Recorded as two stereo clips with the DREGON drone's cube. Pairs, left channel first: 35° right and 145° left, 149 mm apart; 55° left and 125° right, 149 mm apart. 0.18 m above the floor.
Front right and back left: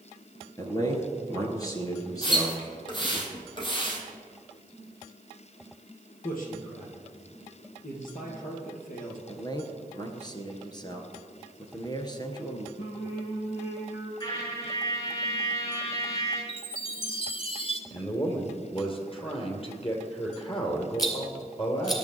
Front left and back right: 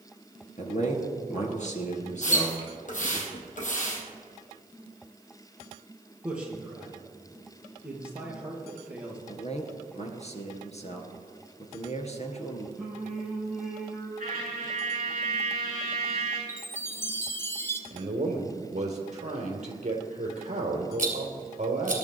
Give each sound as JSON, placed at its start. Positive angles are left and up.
{"t": 0.6, "sound": "a man speaking", "azimuth_deg": 30, "distance_m": 3.0}
{"t": 2.2, "sound": "a splash", "azimuth_deg": 20, "distance_m": 3.5}
{"t": 6.2, "sound": "a man speaking", "azimuth_deg": -45, "distance_m": 3.5}
{"t": 9.3, "sound": "a man speaking", "azimuth_deg": 25, "distance_m": 2.0}
{"t": 12.8, "sound": "singing", "azimuth_deg": -35, "distance_m": 4.0}
{"t": 14.2, "sound": "a trumpet", "azimuth_deg": -90, "distance_m": 6.0}
{"t": 16.5, "sound": "a chime", "azimuth_deg": -10, "distance_m": 1.1}
{"t": 17.9, "sound": "a man speaking", "azimuth_deg": -85, "distance_m": 3.0}
{"t": 21.0, "sound": "a rattle", "azimuth_deg": -95, "distance_m": 2.5}